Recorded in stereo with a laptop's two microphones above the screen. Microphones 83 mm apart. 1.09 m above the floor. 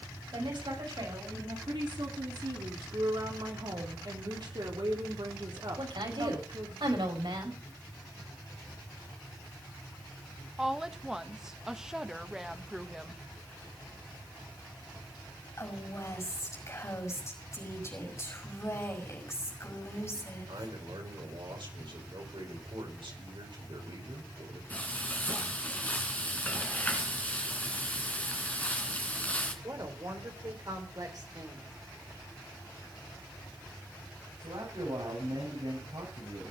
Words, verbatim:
Then they struck a trail leading a pretty silky sea leaves grew around my home and reached their waving branches up. What can I do? I'm an old man. All at once, a shudder ran through him. A West Coast D J Trey exclusive. Find and learning the lost was of no great importance either to their leader or the What a wonderfully complex thing. So after a while, the man began to talk to you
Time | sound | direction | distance
0.3 | a woman speaking | 75° right (ahead or behind) | 6.5 m
1.7 | a woman speaking | 65° right (ahead or behind) | 3.5 m
5.8 | a woman speaking | 75° right (ahead or behind) | 6 m
10.6 | a woman speaking | 5° right (ahead or behind) | 1.0 m
15.6 | a woman speaking | 35° left (ahead or behind) | 6 m
20.5 | a man speaking | 80° right | 5 m
24.7 | frying | 20° left (ahead or behind) | 2.5 m
29.6 | a woman speaking | 50° right (ahead or behind) | 4 m
34.4 | a man speaking | 70° right (ahead or behind) | 7.5 m